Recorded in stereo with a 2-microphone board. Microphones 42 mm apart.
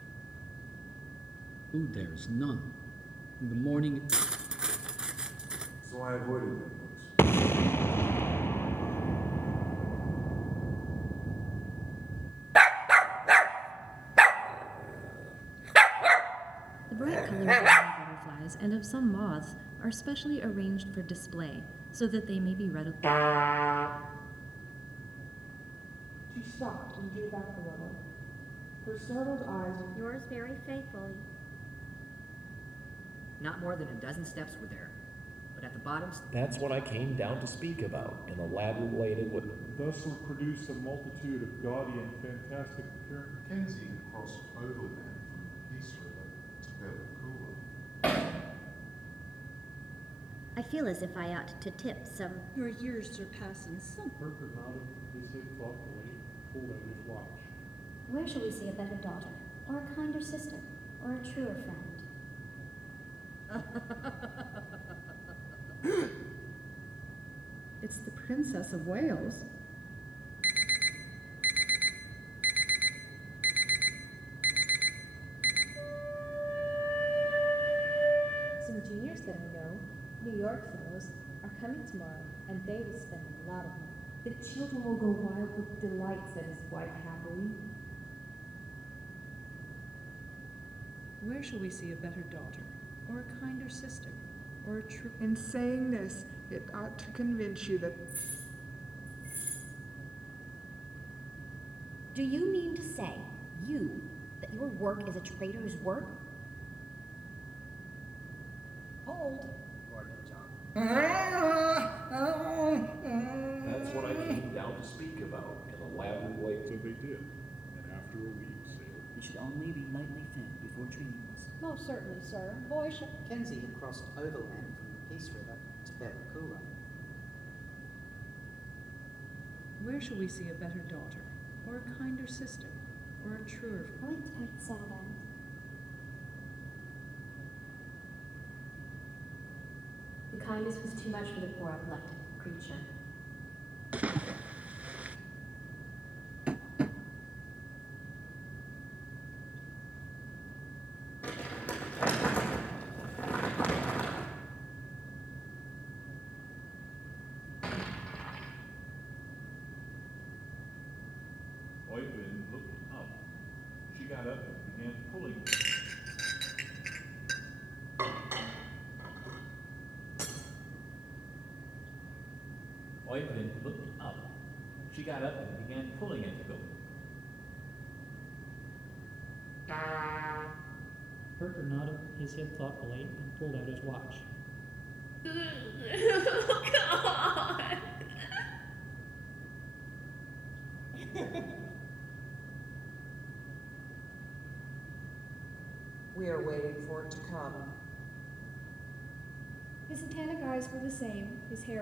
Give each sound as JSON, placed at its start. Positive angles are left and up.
{"t": 1.7, "sound": "a man speaking", "side_deg": 20, "distance_m": 1.3}
{"t": 4.1, "sound": "cutlery clinking", "side_deg": -20, "distance_m": 0.9}
{"t": 5.8, "sound": "a man speaking", "side_deg": 55, "distance_m": 6.5}
{"t": 7.2, "sound": "an explosion", "side_deg": 70, "distance_m": 0.7}
{"t": 12.6, "sound": "a dog barking", "side_deg": -10, "distance_m": 0.7}
{"t": 16.9, "sound": "a woman speaking", "side_deg": 0, "distance_m": 1.1}
{"t": 23.0, "sound": "a trumpet", "side_deg": 60, "distance_m": 1.3}
{"t": 26.3, "sound": "a woman speaking", "side_deg": 40, "distance_m": 4.5}
{"t": 29.9, "sound": "a woman speaking", "side_deg": 30, "distance_m": 1.3}
{"t": 33.4, "sound": "a man speaking", "side_deg": 25, "distance_m": 1.7}
{"t": 36.3, "sound": "a man speaking", "side_deg": -55, "distance_m": 2.5}
{"t": 39.6, "sound": "a man speaking", "side_deg": 45, "distance_m": 2.0}
{"t": 43.3, "sound": "a man speaking", "side_deg": 30, "distance_m": 6.5}
{"t": 48.0, "sound": "hammering", "side_deg": 40, "distance_m": 6.0}
{"t": 50.6, "sound": "a woman speaking", "side_deg": -5, "distance_m": 1.2}
{"t": 52.5, "sound": "a woman speaking", "side_deg": 20, "distance_m": 1.7}
{"t": 54.2, "sound": "a man speaking", "side_deg": 65, "distance_m": 3.5}
{"t": 58.1, "sound": "a woman speaking", "side_deg": 40, "distance_m": 4.5}
{"t": 63.5, "sound": "laughter", "side_deg": 10, "distance_m": 1.2}
{"t": 65.8, "sound": "a gasp", "side_deg": 70, "distance_m": 1.9}
{"t": 67.8, "sound": "a woman speaking", "side_deg": -35, "distance_m": 1.8}
{"t": 70.4, "sound": "an alarm", "side_deg": -40, "distance_m": 1.4}
{"t": 75.8, "sound": "a flute", "side_deg": 40, "distance_m": 7.0}
{"t": 78.6, "sound": "a woman speaking", "side_deg": 5, "distance_m": 2.0}
{"t": 84.2, "sound": "a woman speaking", "side_deg": 65, "distance_m": 3.0}
{"t": 91.2, "sound": "a woman speaking", "side_deg": -5, "distance_m": 1.7}
{"t": 95.2, "sound": "a woman speaking", "side_deg": -15, "distance_m": 1.1}
{"t": 98.1, "sound": "keys jangling", "side_deg": 40, "distance_m": 5.5}
{"t": 102.2, "sound": "a woman speaking", "side_deg": -35, "distance_m": 2.0}
{"t": 109.1, "sound": "a man speaking", "side_deg": 20, "distance_m": 4.5}
{"t": 110.8, "sound": "crying", "side_deg": -25, "distance_m": 1.8}
{"t": 113.6, "sound": "a man speaking", "side_deg": 55, "distance_m": 8.5}
{"t": 116.7, "sound": "a man speaking", "side_deg": -50, "distance_m": 2.5}
{"t": 119.2, "sound": "a man speaking", "side_deg": -60, "distance_m": 2.5}
{"t": 121.6, "sound": "a woman speaking", "side_deg": 30, "distance_m": 3.0}
{"t": 123.2, "sound": "a man speaking", "side_deg": 25, "distance_m": 4.0}
{"t": 129.8, "sound": "a woman speaking", "side_deg": 15, "distance_m": 1.8}
{"t": 134.0, "sound": "a woman speaking", "side_deg": 45, "distance_m": 4.0}
{"t": 140.3, "sound": "a woman speaking", "side_deg": 70, "distance_m": 7.0}
{"t": 143.9, "sound": "a splash", "side_deg": -35, "distance_m": 0.9}
{"t": 146.5, "sound": "tapping", "side_deg": -25, "distance_m": 0.7}
{"t": 151.2, "sound": "crumpling", "side_deg": 40, "distance_m": 5.5}
{"t": 157.6, "sound": "an explosion", "side_deg": 25, "distance_m": 2.5}
{"t": 161.9, "sound": "a man speaking", "side_deg": 45, "distance_m": 6.5}
{"t": 165.5, "sound": "a clink", "side_deg": 10, "distance_m": 1.6}
{"t": 168.0, "sound": "dishes clattering", "side_deg": -65, "distance_m": 3.0}
{"t": 170.2, "sound": "breaking glass", "side_deg": 70, "distance_m": 8.0}
{"t": 173.1, "sound": "a man speaking", "side_deg": 65, "distance_m": 7.0}
{"t": 179.7, "sound": "a trumpet", "side_deg": 40, "distance_m": 2.0}
{"t": 181.4, "sound": "a man speaking", "side_deg": 5, "distance_m": 3.5}
{"t": 185.2, "sound": "crying", "side_deg": 40, "distance_m": 2.5}
{"t": 190.9, "sound": "laughter", "side_deg": 5, "distance_m": 3.5}
{"t": 196.1, "sound": "a woman speaking", "side_deg": 20, "distance_m": 5.5}
{"t": 199.9, "sound": "a woman speaking", "side_deg": 25, "distance_m": 3.0}